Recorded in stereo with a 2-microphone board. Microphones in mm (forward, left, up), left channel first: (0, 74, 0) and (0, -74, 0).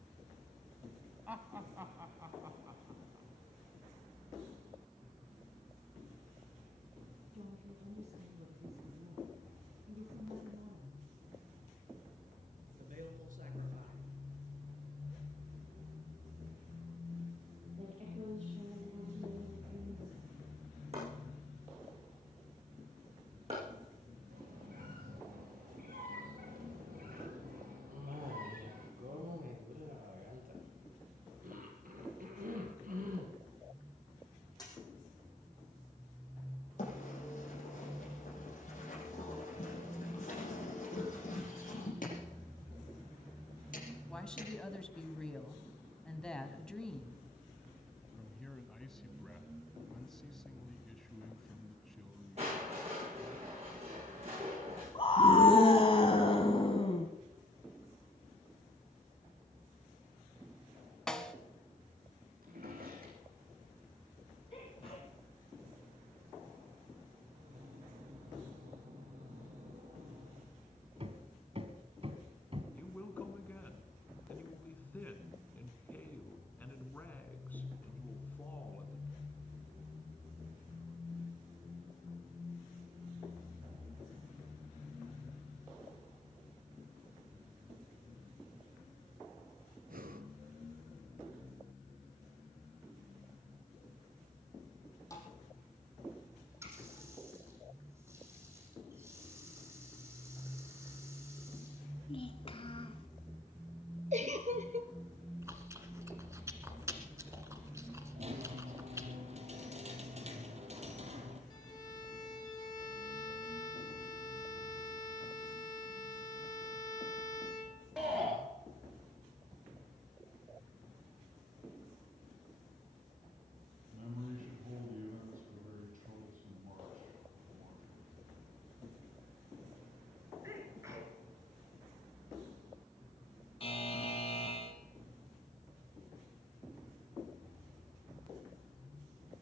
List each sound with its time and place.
1.3 s laughter: 10° right (ahead or behind), 1.0 m; by 3.3 s 25° right (ahead or behind), 1.7 m
7.3 s a woman speaking: 50° right (ahead or behind), 2 m
12.8 s a man speaking: 65° right (ahead or behind), 3.5 m
17.8 s a woman speaking: 45° right (ahead or behind), 4 m
20.9 s chopping: 45° right (ahead or behind), 9.5 m
24.3 s a squeak: 90° right, 7 m
27.9 s a cough: 70° right (ahead or behind), 5.5 m
34.6 s a dropped coin: 25° left (ahead or behind), 5 m
36.8 s a bird: 55° left (ahead or behind), 7 m
42.0 s chopping: 65° left (ahead or behind), 6.5 m
44.1 s a woman speaking: 5° left (ahead or behind), 1.7 m
48.2 s a man speaking: 5° left (ahead or behind), 1.1 m
52.4 s crushing: 45° right (ahead or behind), 8.5 m
55.0 s a scream: 40° left (ahead or behind), 1.5 m
61.1 s a snare drum: 5° left (ahead or behind), 1.0 m
62.4 s a drawer: 85° right, 3.5 m
64.5 s a sneeze: 35° left (ahead or behind), 8.5 m
67.3 s breathing: 50° right (ahead or behind), 6.5 m
71.0 s hammering: 40° right (ahead or behind), 1.2 m
72.7 s a man speaking: 10° left (ahead or behind), 2 m
89.9 s breathing: 80° right, 0.7 m
95.1 s a thud: 20° left (ahead or behind), 3.5 m
96.6 s a running tap: 15° right (ahead or behind), 5.5 m
102.1 s a child speaking: 40° left (ahead or behind), 1.4 m
104.1 s a giggle: 55° right (ahead or behind), 1.2 m
105.4 s chewing: 20° right (ahead or behind), 1.6 m
108.2 s a squeak: 50° right (ahead or behind), 2 m
111.5 s a violin: 30° left (ahead or behind), 2.5 m
118.0 s a shout: 5° right (ahead or behind), 3.5 m
123.9 s a man speaking: 60° right (ahead or behind), 6 m
130.4 s a sneeze: 20° right (ahead or behind), 3.5 m
133.6 s a buzzer: 40° left (ahead or behind), 1.9 m